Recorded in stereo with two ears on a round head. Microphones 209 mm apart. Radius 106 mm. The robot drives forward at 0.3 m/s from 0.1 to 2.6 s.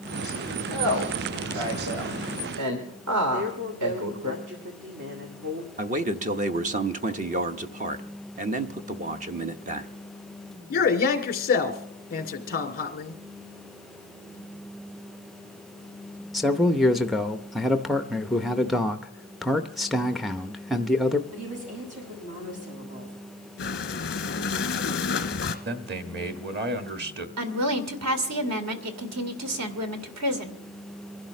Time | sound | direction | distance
0.7 | a woman speaking | 70° right (ahead or behind) | 2.5 m
3.3 | a woman speaking | 65° right (ahead or behind) | 2.0 m
5.8 | a man speaking | 35° right (ahead or behind) | 0.9 m
10.7 | a man speaking | 40° left (ahead or behind) | 2.5 m
16.3 | a man speaking | centre (ahead or behind) | 0.6 m
21.3 | a woman speaking | 35° right (ahead or behind) | 6.5 m
23.6 | breathing | 50° left (ahead or behind) | 1.5 m
25.6 | a man speaking | 45° right (ahead or behind) | 1.4 m
27.4 | a woman speaking | 80° right | 2 m